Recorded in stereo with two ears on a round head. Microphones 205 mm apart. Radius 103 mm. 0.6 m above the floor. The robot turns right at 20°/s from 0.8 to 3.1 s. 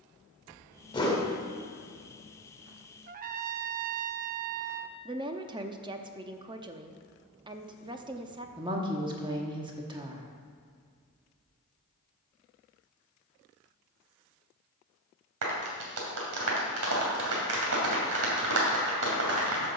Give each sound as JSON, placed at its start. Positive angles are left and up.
{"t": 0.9, "sound": "a whoosh", "side_deg": 25, "distance_m": 1.8}
{"t": 3.1, "sound": "a trumpet", "side_deg": -40, "distance_m": 0.5}
{"t": 5.0, "sound": "a woman speaking", "side_deg": -20, "distance_m": 0.6}
{"t": 8.6, "sound": "a woman speaking", "side_deg": -20, "distance_m": 1.2}
{"t": 15.4, "sound": "a clap", "side_deg": -75, "distance_m": 2.5}